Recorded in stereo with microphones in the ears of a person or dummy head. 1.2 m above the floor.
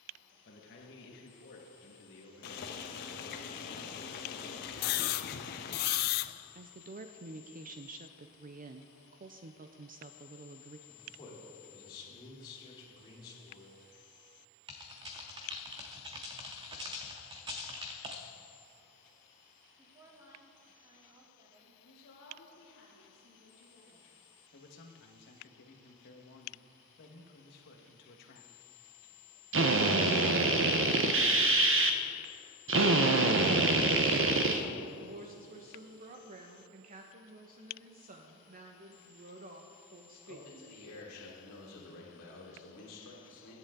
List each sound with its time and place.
0.5 s a man speaking: 55° left (ahead or behind), 1.5 m; by 3.4 s 75° left (ahead or behind), 3 m
2.4 s boiling: 50° left (ahead or behind), 1.1 m
4.8 s a scream: 45° left (ahead or behind), 0.6 m
6.5 s a woman speaking: 45° right (ahead or behind), 0.5 m
10.9 s a man speaking: 20° left (ahead or behind), 3 m
14.7 s typing on a keyboard: 25° right (ahead or behind), 0.9 m
19.8 s a woman speaking: 25° right (ahead or behind), 3 m
21.8 s a woman speaking: 75° left (ahead or behind), 2.5 m
24.5 s a man speaking: 50° left (ahead or behind), 1.5 m
29.5 s a drill: 65° right (ahead or behind), 0.9 m
35.0 s a woman speaking: 50° right (ahead or behind), 1.3 m
40.3 s a man speaking: 85° left, 3.5 m